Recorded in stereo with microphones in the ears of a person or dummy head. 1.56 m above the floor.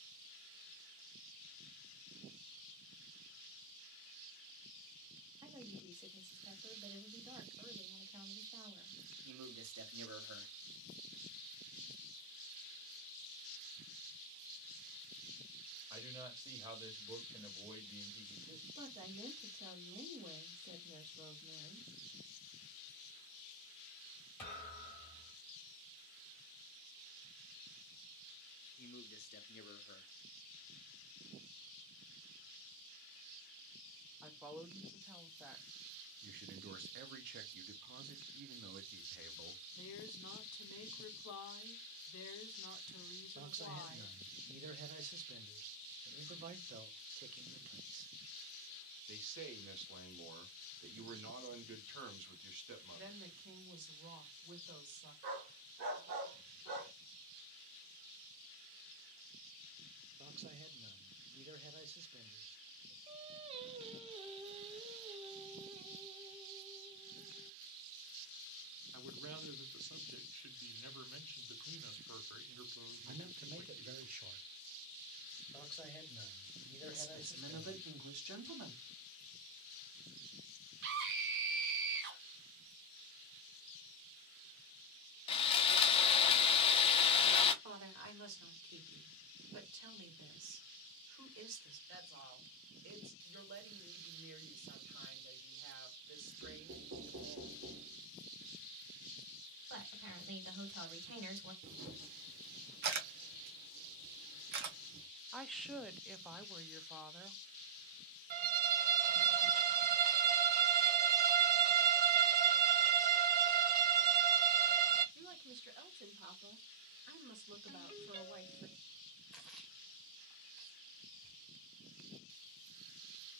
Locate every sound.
5.4 s a woman speaking: 20° right (ahead or behind), 1.1 m
9.2 s a man speaking: 80° right, 1.4 m
15.9 s a man speaking: 20° right (ahead or behind), 1.4 m
18.8 s a woman speaking: 30° right (ahead or behind), 1.2 m
24.4 s a thud: 15° left (ahead or behind), 1.3 m
28.8 s a man speaking: 50° left (ahead or behind), 0.7 m
34.2 s a woman speaking: centre (ahead or behind), 0.7 m
36.2 s a man speaking: 55° right (ahead or behind), 0.7 m
39.8 s a woman speaking: 75° left (ahead or behind), 0.9 m
43.4 s a man speaking: 40° right (ahead or behind), 0.8 m
49.1 s a man speaking: 65° right (ahead or behind), 1.1 m
52.9 s a woman speaking: 60° right (ahead or behind), 1.7 m
55.2 s a dog barking: 40° right (ahead or behind), 1.5 m
60.2 s a man speaking: 35° right (ahead or behind), 0.7 m
63.1 s singing: 30° right (ahead or behind), 0.7 m
68.9 s a man speaking: 80° right, 0.9 m
73.1 s a man speaking: 45° right (ahead or behind), 0.7 m
75.5 s a man speaking: 5° left (ahead or behind), 1.6 m
76.9 s a woman speaking: 75° right (ahead or behind), 1.6 m
80.8 s a scream: 55° right (ahead or behind), 1.1 m
85.3 s sawing: 30° left (ahead or behind), 0.6 m
87.6 s a woman speaking: 80° right, 1.7 m
91.9 s a woman speaking: 60° right (ahead or behind), 1.8 m
96.4 s knocking: 65° right (ahead or behind), 1.8 m
99.7 s a woman speaking: 70° right (ahead or behind), 2 m
101.6 s a camera shutter: 55° right (ahead or behind), 1.0 m
105.3 s a woman speaking: centre (ahead or behind), 0.6 m
108.3 s a violin: 40° right (ahead or behind), 0.6 m
115.2 s a woman speaking: 45° right (ahead or behind), 1.0 m
117.7 s a ringtone: 60° right (ahead or behind), 2.5 m
119.3 s a splash: centre (ahead or behind), 0.7 m